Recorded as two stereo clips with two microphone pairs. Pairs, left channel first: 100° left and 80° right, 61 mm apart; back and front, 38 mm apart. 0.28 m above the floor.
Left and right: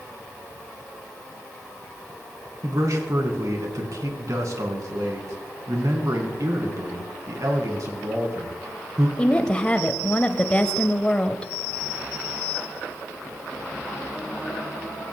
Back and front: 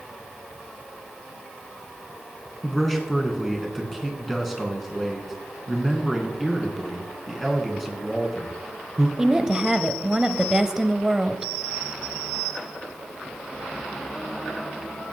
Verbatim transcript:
He brushed furtively at the caked dust on his legs, remembering irritably the elegance of Walter, who he meant to have it one of the best in the world.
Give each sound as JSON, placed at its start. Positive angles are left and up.
{"t": 2.6, "sound": "a man speaking", "azimuth_deg": -85, "distance_m": 2.5}
{"t": 9.2, "sound": "a woman speaking", "azimuth_deg": 55, "distance_m": 1.0}